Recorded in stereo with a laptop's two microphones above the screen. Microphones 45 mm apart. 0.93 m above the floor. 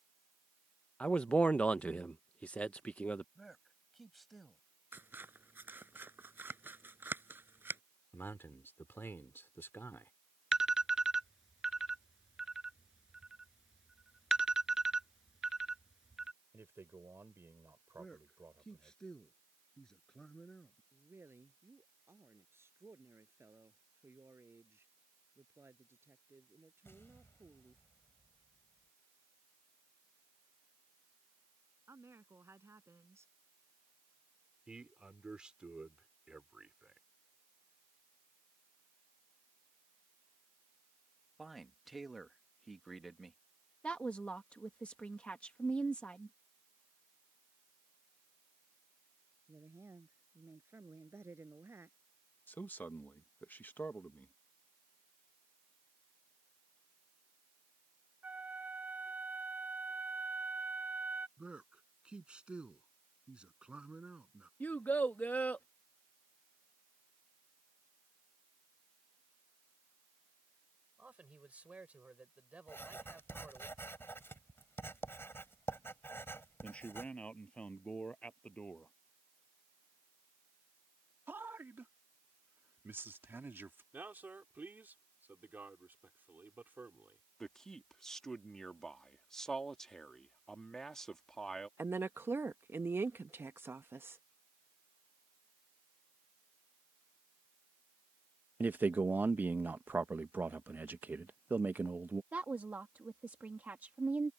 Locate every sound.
1.0 s a man speaking: 30° left (ahead or behind)
3.4 s a man speaking: centre (ahead or behind)
4.9 s scissors: 50° right (ahead or behind)
8.1 s a man speaking: 60° left (ahead or behind)
10.5 s an alarm: 10° right (ahead or behind)
16.5 s a man speaking: 65° right (ahead or behind)
17.9 s a man speaking: 15° left (ahead or behind)
20.9 s a woman speaking: 70° right (ahead or behind)
26.9 s an explosion: 65° left (ahead or behind)
31.9 s a woman speaking: 85° right
34.7 s a man speaking: 20° right (ahead or behind)
41.4 s a man speaking: centre (ahead or behind)
43.8 s a woman speaking: 30° left (ahead or behind)
49.5 s a woman speaking: 75° right (ahead or behind)
52.5 s a man speaking: 45° left (ahead or behind)
58.2 s a flute: 35° right (ahead or behind)
61.4 s a man speaking: 25° right (ahead or behind)
64.6 s a child speaking: 40° left (ahead or behind)
71.0 s a man speaking: 30° right (ahead or behind)
72.7 s writing: 65° left (ahead or behind)
76.6 s a man speaking: 25° left (ahead or behind)
81.3 s a man speaking: 55° right (ahead or behind)
83.9 s a man speaking: 45° right (ahead or behind)
87.4 s a man speaking: 15° left (ahead or behind)
91.8 s a woman speaking: 60° right (ahead or behind)
98.6 s a man speaking: 45° right (ahead or behind)
102.3 s a woman speaking: 45° right (ahead or behind)